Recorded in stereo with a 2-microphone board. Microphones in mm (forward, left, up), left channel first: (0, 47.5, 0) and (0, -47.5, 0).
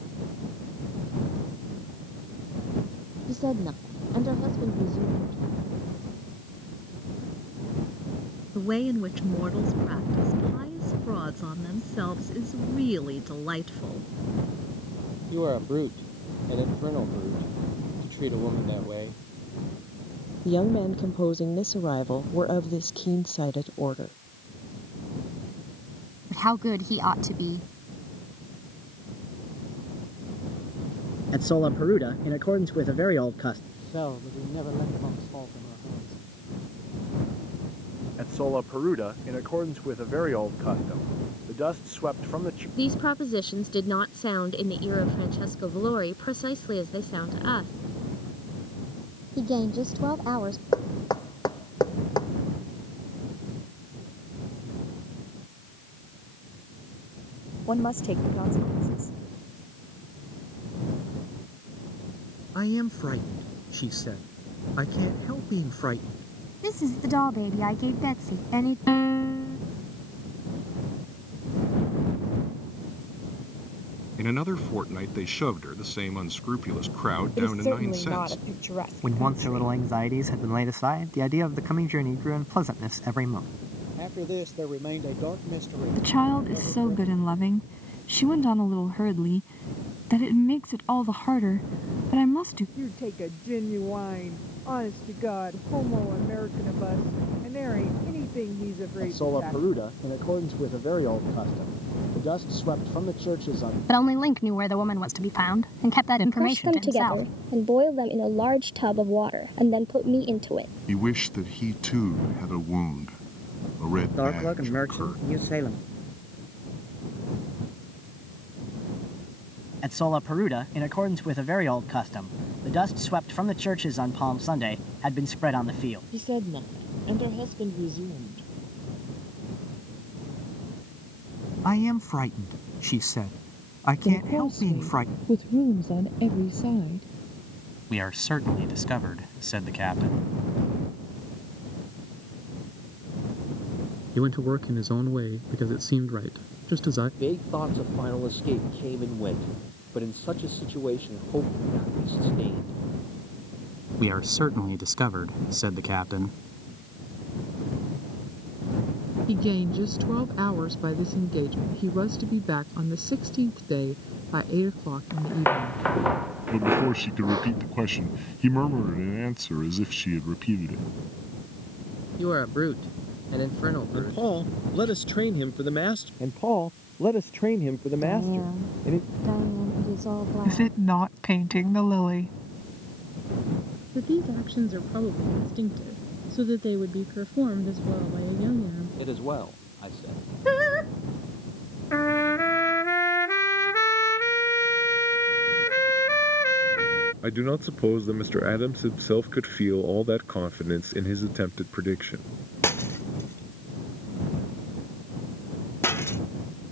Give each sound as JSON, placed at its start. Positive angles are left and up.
{"t": 3.3, "sound": "a woman speaking", "side_deg": -45}
{"t": 8.6, "sound": "a woman speaking", "side_deg": -5}
{"t": 15.3, "sound": "a man speaking", "side_deg": -45}
{"t": 20.4, "sound": "a woman speaking", "side_deg": 75}
{"t": 26.3, "sound": "a woman speaking", "side_deg": -35}
{"t": 31.3, "sound": "a man speaking", "side_deg": 50}
{"t": 33.8, "sound": "a man speaking", "side_deg": 65}
{"t": 38.2, "sound": "a man speaking", "side_deg": -10}
{"t": 42.8, "sound": "a woman speaking", "side_deg": 55}
{"t": 49.4, "sound": "a woman speaking", "side_deg": -50}
{"t": 50.7, "sound": "knocking", "side_deg": 45}
{"t": 57.7, "sound": "a woman speaking", "side_deg": 70}
{"t": 62.5, "sound": "a man speaking", "side_deg": 45}
{"t": 66.6, "sound": "a woman speaking", "side_deg": 35}
{"t": 68.9, "sound": "a piano", "side_deg": 35}
{"t": 74.2, "sound": "a man speaking", "side_deg": 0}
{"t": 77.4, "sound": "a woman speaking", "side_deg": 30}
{"t": 79.0, "sound": "a man speaking", "side_deg": -30}
{"t": 84.0, "sound": "a man speaking", "side_deg": -35}
{"t": 86.0, "sound": "a woman speaking", "side_deg": 20}
{"t": 92.8, "sound": "a woman speaking", "side_deg": 15}
{"t": 99.0, "sound": "a man speaking", "side_deg": 70}
{"t": 103.9, "sound": "a woman speaking", "side_deg": 35}
{"t": 106.3, "sound": "a woman speaking", "side_deg": -60}
{"t": 110.9, "sound": "a man speaking", "side_deg": 10}
{"t": 114.2, "sound": "a man speaking", "side_deg": 20}
{"t": 119.8, "sound": "a man speaking", "side_deg": 5}
{"t": 126.1, "sound": "a woman speaking", "side_deg": -60}
{"t": 131.6, "sound": "a man speaking", "side_deg": 30}
{"t": 134.1, "sound": "a woman speaking", "side_deg": 70}
{"t": 137.9, "sound": "a man speaking", "side_deg": 5}
{"t": 144.2, "sound": "a man speaking", "side_deg": -50}
{"t": 147.2, "sound": "a man speaking", "side_deg": 15}
{"t": 154.0, "sound": "a man speaking", "side_deg": -45}
{"t": 159.3, "sound": "a woman speaking", "side_deg": -55}
{"t": 165.1, "sound": "footsteps", "side_deg": 35}
{"t": 166.5, "sound": "a man speaking", "side_deg": 0}
{"t": 172.2, "sound": "a man speaking", "side_deg": 55}
{"t": 173.9, "sound": "a man speaking", "side_deg": 60}
{"t": 176.2, "sound": "a man speaking", "side_deg": 25}
{"t": 178.0, "sound": "a woman speaking", "side_deg": -30}
{"t": 180.4, "sound": "a woman speaking", "side_deg": 15}
{"t": 183.9, "sound": "a woman speaking", "side_deg": -50}
{"t": 189.0, "sound": "a man speaking", "side_deg": 65}
{"t": 190.4, "sound": "singing", "side_deg": 0}
{"t": 191.9, "sound": "a trumpet", "side_deg": 30}
{"t": 197.2, "sound": "a man speaking", "side_deg": -25}
{"t": 202.6, "sound": "breaking glass", "side_deg": 25}